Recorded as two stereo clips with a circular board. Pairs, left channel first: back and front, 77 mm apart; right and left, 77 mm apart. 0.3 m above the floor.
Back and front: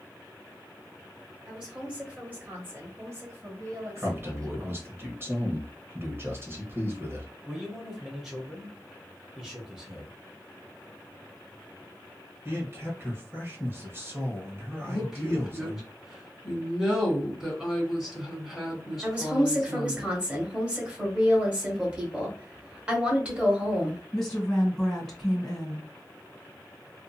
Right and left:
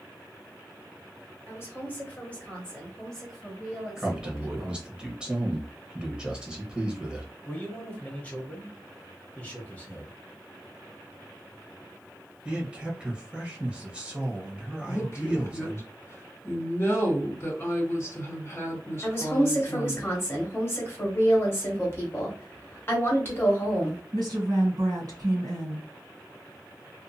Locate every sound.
1.5 s a woman speaking: 70° right, 1.7 m; by 4.8 s 20° left, 2 m
4.0 s a man speaking: 20° left, 1.0 m
7.4 s a man speaking: 70° right, 0.9 m
12.4 s a man speaking: 25° left, 1.0 m
14.8 s a woman speaking: 80° right, 1.8 m
19.0 s a woman speaking: 65° right, 1.4 m
24.1 s a woman speaking: 95° left, 1.9 m